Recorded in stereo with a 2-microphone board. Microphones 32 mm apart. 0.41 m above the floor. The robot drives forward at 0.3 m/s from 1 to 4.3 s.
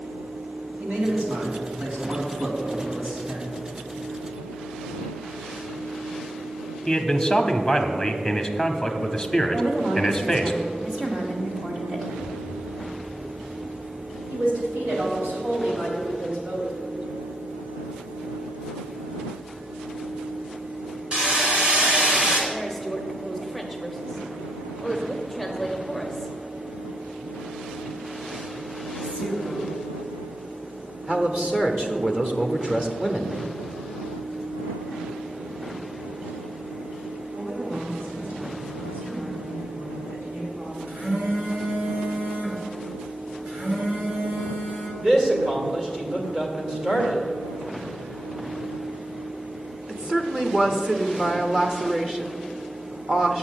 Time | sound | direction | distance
0.8 | a man speaking | 70° right (ahead or behind) | 2.5 m
6.9 | a man speaking | 10° left (ahead or behind) | 0.8 m
9.5 | a woman speaking | 30° right (ahead or behind) | 1.9 m
12.2 | an explosion | 40° right (ahead or behind) | 0.8 m
14.3 | a woman speaking | 60° right (ahead or behind) | 2.5 m
21.1 | hammering | 35° right (ahead or behind) | 2.5 m
22.5 | a woman speaking | 5° left (ahead or behind) | 0.8 m
29.0 | a woman speaking | 45° right (ahead or behind) | 2 m
31.1 | a man speaking | 30° right (ahead or behind) | 1.0 m
37.3 | a woman speaking | 65° right (ahead or behind) | 4 m
40.9 | a phone buzzing | 60° right (ahead or behind) | 2.5 m
45.0 | a man speaking | 20° right (ahead or behind) | 1.8 m
49.9 | a woman speaking | 20° right (ahead or behind) | 0.8 m